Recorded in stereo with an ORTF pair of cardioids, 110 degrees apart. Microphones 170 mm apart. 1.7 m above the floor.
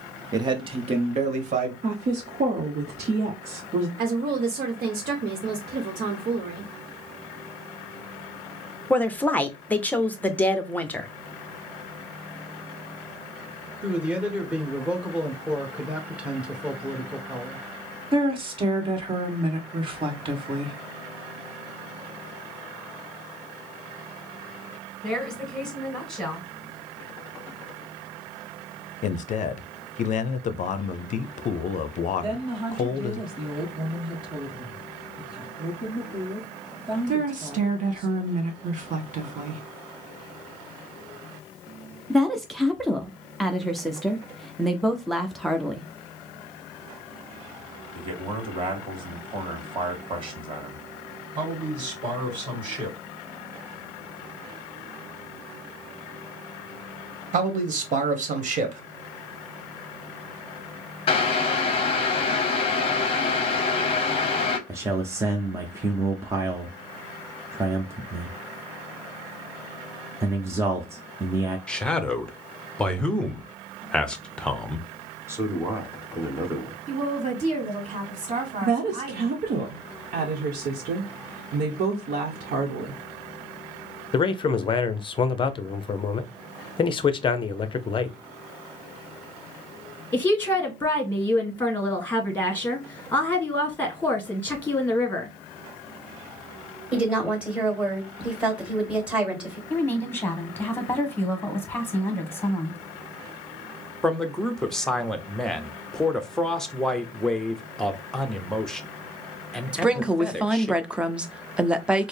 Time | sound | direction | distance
0.3 | a man speaking | 20° right | 0.8 m
1.8 | a woman speaking | 45° right | 1.0 m
4.0 | a woman speaking | 55° right | 1.0 m
8.9 | a woman speaking | 10° left | 0.7 m
13.8 | a man speaking | 5° right | 1.3 m
18.1 | a woman speaking | 30° right | 1.5 m
25.0 | a woman speaking | 5° left | 2 m
29.0 | a man speaking | 50° left | 0.6 m
32.2 | a woman speaking | 30° right | 1.2 m
37.1 | a woman speaking | 50° right | 1.5 m
42.1 | a woman speaking | straight ahead | 0.5 m
47.9 | a man speaking | 35° right | 1.9 m
51.4 | a man speaking | 30° right | 2 m
57.3 | a man speaking | 50° right | 1.4 m
61.1 | boiling | 35° left | 0.8 m
64.7 | a man speaking | 15° right | 0.7 m
71.7 | a man speaking | 5° left | 0.9 m
75.3 | a man speaking | 15° right | 1.1 m
76.9 | a woman speaking | 30° right | 2.5 m
78.6 | a woman speaking | 60° right | 0.9 m
84.1 | a man speaking | 30° left | 0.6 m
90.1 | a woman speaking | 15° left | 1.6 m
96.9 | a woman speaking | 5° right | 2.0 m
99.7 | a woman speaking | 15° left | 1.3 m
104.0 | a man speaking | 5° left | 0.8 m
109.7 | a woman speaking | 5° right | 0.6 m